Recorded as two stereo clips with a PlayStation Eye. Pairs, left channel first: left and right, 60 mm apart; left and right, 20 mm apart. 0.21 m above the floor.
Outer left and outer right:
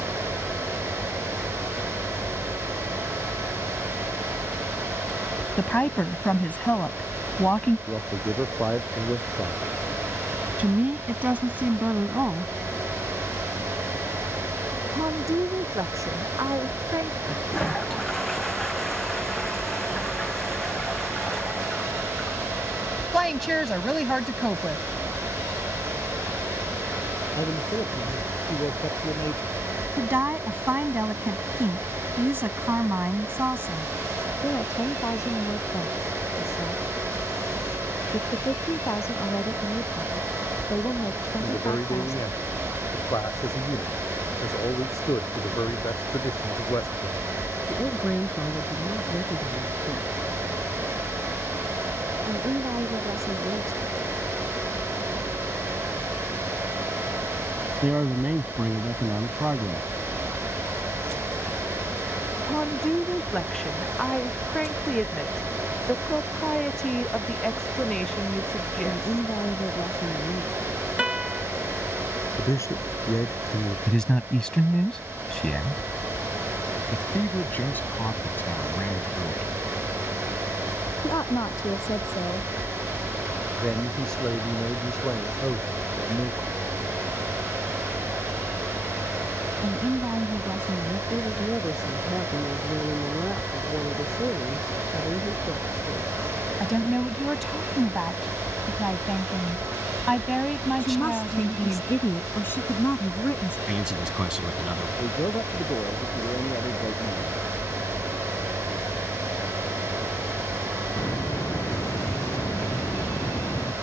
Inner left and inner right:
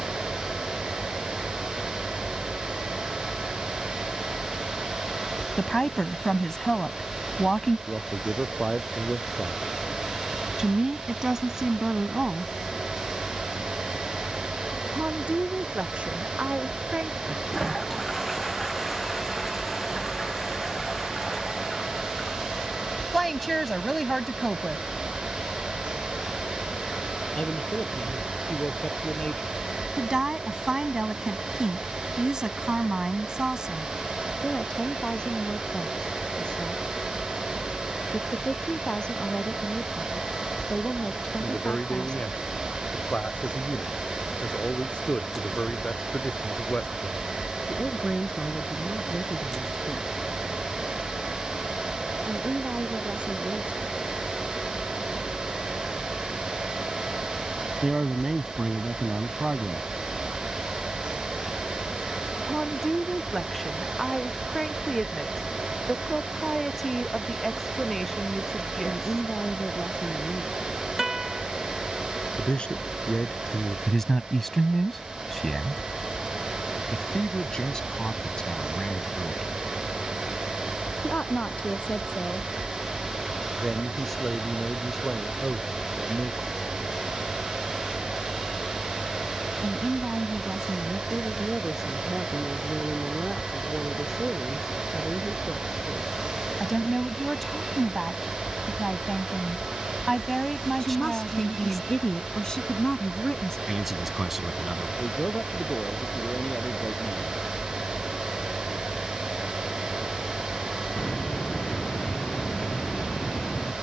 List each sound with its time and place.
5.6 s a woman speaking: 30° left (ahead or behind)
7.9 s a man speaking: 5° right (ahead or behind)
10.6 s a woman speaking: 30° right (ahead or behind)
14.8 s a woman speaking: 70° right (ahead or behind)
17.3 s a toilet flushing: 5° left (ahead or behind)
23.1 s a woman speaking: centre (ahead or behind)
27.4 s a man speaking: 60° left (ahead or behind)
30.0 s a woman speaking: 40° right (ahead or behind)
34.4 s a woman speaking: 50° left (ahead or behind)
41.4 s a man speaking: 80° left
47.7 s a woman speaking: 25° left (ahead or behind)
52.2 s a woman speaking: 75° right (ahead or behind)
57.8 s a man speaking: 25° right (ahead or behind)
62.4 s a woman speaking: 10° left (ahead or behind)
68.8 s a woman speaking: 65° left (ahead or behind)
71.0 s a guitar: 15° right (ahead or behind)
72.4 s a man speaking: 60° left (ahead or behind)
73.9 s a man speaking: 15° left (ahead or behind)
76.9 s a man speaking: 35° left (ahead or behind)
81.0 s a woman speaking: 75° left (ahead or behind)
83.6 s a man speaking: 10° left (ahead or behind)
89.6 s a woman speaking: 35° right (ahead or behind)
91.1 s a woman speaking: 10° right (ahead or behind)
96.6 s a woman speaking: centre (ahead or behind)
100.8 s a woman speaking: 40° left (ahead or behind)
103.7 s a man speaking: 15° right (ahead or behind)
105.0 s a man speaking: 60° left (ahead or behind)
111.0 s a hiss: 50° left (ahead or behind)